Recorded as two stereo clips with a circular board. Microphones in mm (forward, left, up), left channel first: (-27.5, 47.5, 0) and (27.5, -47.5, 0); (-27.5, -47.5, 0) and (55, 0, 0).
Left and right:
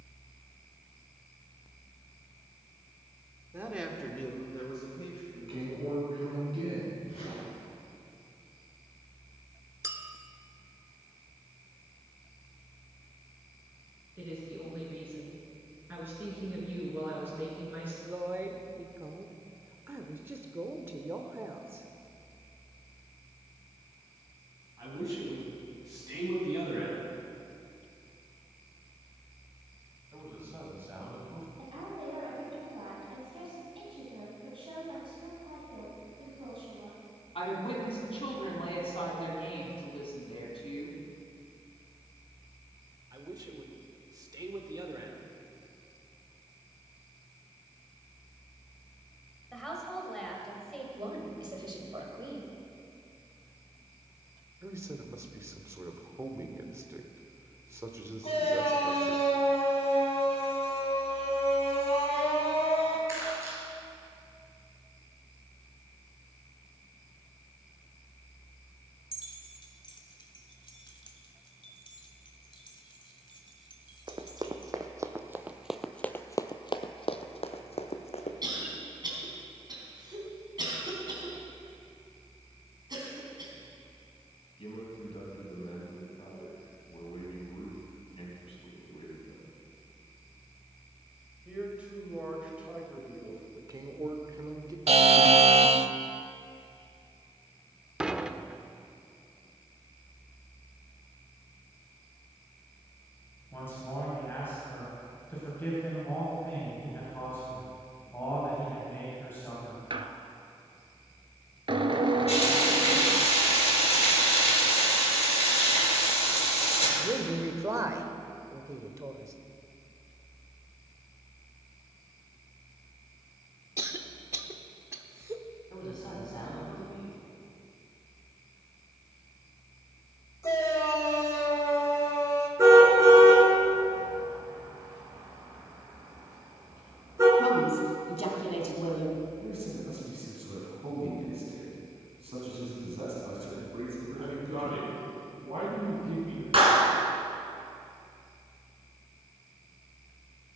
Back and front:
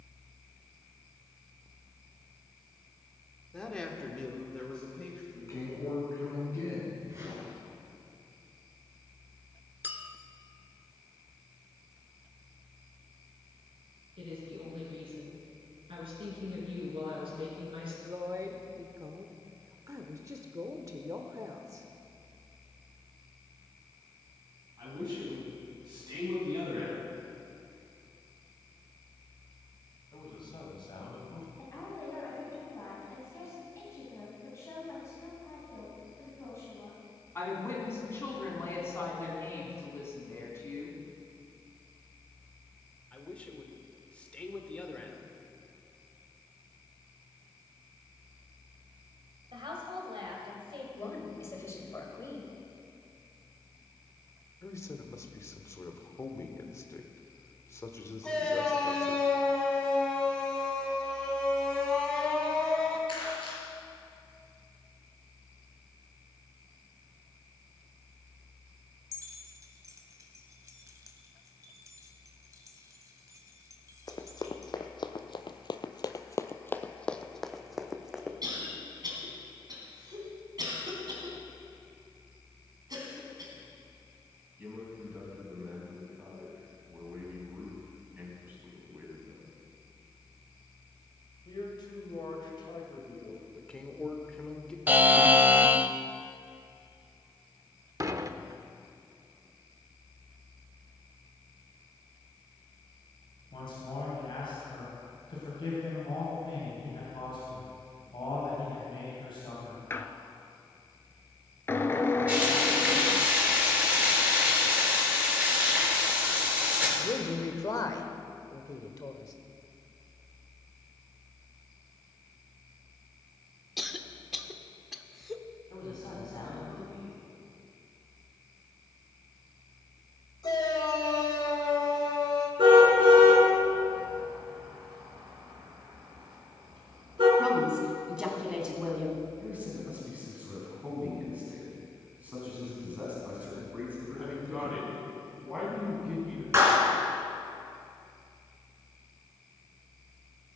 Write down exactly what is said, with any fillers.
That afternoon there was a patient who came to order Perlemonade. It is the only reason. I was thinking of you while I was making my... Lloyd, he called, I was just going to your house. I wish it would stay with the other end. There was a sudden sound of hoof. An hour later a train arrived, and scarce an inch of him could show by the snow-clad hill to the cold shore. I have witnessed children lay aside their games to listen thereto. I wish it would stay with the other end. The household laughed, and said, one is sufficient for a queen. Harry said it must be some sort of homing instinct, such as is possessed by certain... Gimli conducted the men to the cottage, where waiting Ruth anxiously awaited them. Here two large tigers were. The king ordered Perlemonade. Once more he asked her to forgive him all the pain he had caused her, all that he had made her suffer. Will you reply, repeated Torres. There was a sudden sound of hoofbeats. Crumbs, ejaculated William. Harry said it must be some sort of homing instinct, such as is possessed by certain breeds of British I've got it. Why do you give me the...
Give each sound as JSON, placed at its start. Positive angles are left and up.
{"t": 3.5, "sound": "a man speaking", "azimuth_deg": -80, "distance_m": 1.3}
{"t": 5.3, "sound": "a man speaking", "azimuth_deg": -95, "distance_m": 5.0}
{"t": 7.0, "sound": "a whoosh", "azimuth_deg": 90, "distance_m": 6.0}
{"t": 9.8, "sound": "a clink", "azimuth_deg": -20, "distance_m": 0.8}
{"t": 14.2, "sound": "a woman speaking", "azimuth_deg": 10, "distance_m": 5.5}
{"t": 18.0, "sound": "a woman speaking", "azimuth_deg": -5, "distance_m": 0.9}
{"t": 24.8, "sound": "a man speaking", "azimuth_deg": -5, "distance_m": 4.0}
{"t": 30.1, "sound": "a man speaking", "azimuth_deg": -125, "distance_m": 3.5}
{"t": 31.6, "sound": "a woman speaking", "azimuth_deg": -90, "distance_m": 3.0}
{"t": 37.4, "sound": "a woman speaking", "azimuth_deg": 150, "distance_m": 3.0}
{"t": 43.1, "sound": "a man speaking", "azimuth_deg": -80, "distance_m": 1.5}
{"t": 49.5, "sound": "a woman speaking", "azimuth_deg": 35, "distance_m": 2.5}
{"t": 51.0, "sound": "a woman speaking", "azimuth_deg": -95, "distance_m": 2.5}
{"t": 54.6, "sound": "a man speaking", "azimuth_deg": -110, "distance_m": 1.2}
{"t": 58.2, "sound": "a shout", "azimuth_deg": 130, "distance_m": 3.5}
{"t": 63.1, "sound": "crumpling", "azimuth_deg": -125, "distance_m": 5.0}
{"t": 69.1, "sound": "keys jangling", "azimuth_deg": 80, "distance_m": 1.4}
{"t": 74.1, "sound": "running footsteps", "azimuth_deg": -105, "distance_m": 1.4}
{"t": 78.4, "sound": "a cough", "azimuth_deg": -15, "distance_m": 3.5}
{"t": 84.6, "sound": "a man speaking", "azimuth_deg": 95, "distance_m": 4.0}
{"t": 91.5, "sound": "a man speaking", "azimuth_deg": -135, "distance_m": 2.5}
{"t": 93.5, "sound": "a man speaking", "azimuth_deg": -75, "distance_m": 1.3}
{"t": 94.9, "sound": "a buzzer", "azimuth_deg": -40, "distance_m": 0.6}
{"t": 98.0, "sound": "dishes clattering", "azimuth_deg": 20, "distance_m": 0.5}
{"t": 103.5, "sound": "a man speaking", "azimuth_deg": -170, "distance_m": 3.5}
{"t": 109.9, "sound": "a squeak", "azimuth_deg": -85, "distance_m": 0.7}
{"t": 112.3, "sound": "frying", "azimuth_deg": 100, "distance_m": 4.0}
{"t": 117.0, "sound": "a man speaking", "azimuth_deg": -115, "distance_m": 1.2}
{"t": 123.8, "sound": "a cough", "azimuth_deg": -55, "distance_m": 0.9}
{"t": 125.7, "sound": "a man speaking", "azimuth_deg": 175, "distance_m": 4.0}
{"t": 130.4, "sound": "a shout", "azimuth_deg": 180, "distance_m": 2.0}
{"t": 132.6, "sound": "a car horn", "azimuth_deg": 0, "distance_m": 3.0}
{"t": 137.4, "sound": "a woman speaking", "azimuth_deg": 110, "distance_m": 2.5}
{"t": 139.4, "sound": "a man speaking", "azimuth_deg": -45, "distance_m": 3.5}
{"t": 144.2, "sound": "a man speaking", "azimuth_deg": -60, "distance_m": 3.5}
{"t": 146.5, "sound": "a clap", "azimuth_deg": -30, "distance_m": 3.5}